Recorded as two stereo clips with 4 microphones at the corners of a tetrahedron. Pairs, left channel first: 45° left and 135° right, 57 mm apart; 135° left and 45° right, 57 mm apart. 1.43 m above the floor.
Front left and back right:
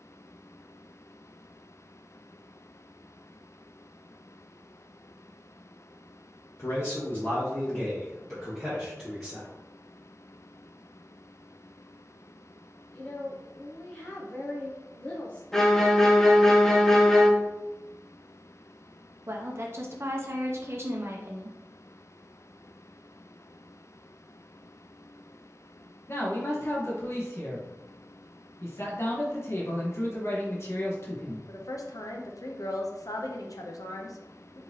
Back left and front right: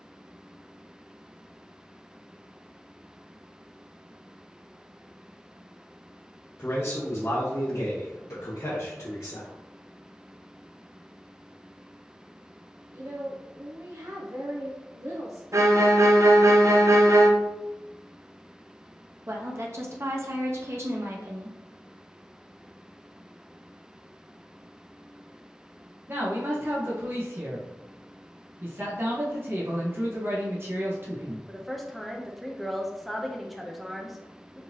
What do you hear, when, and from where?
6.6 s a man speaking: 85° left, 1.4 m; by 9.5 s 150° left, 1.8 m
12.9 s a woman speaking: 20° right, 0.9 m
15.5 s a violin: 35° right, 0.6 m
19.3 s a woman speaking: 90° right, 0.7 m
26.1 s a man speaking: 5° left, 1.4 m
31.5 s a woman speaking: 45° left, 0.9 m